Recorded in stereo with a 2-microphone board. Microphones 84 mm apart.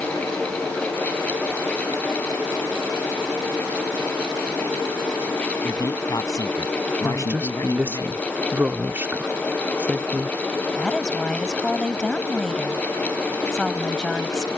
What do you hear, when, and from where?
5.6 s a man speaking: 45° left (ahead or behind)
7.0 s a woman speaking: 25° right (ahead or behind)
10.8 s a woman speaking: 5° left (ahead or behind)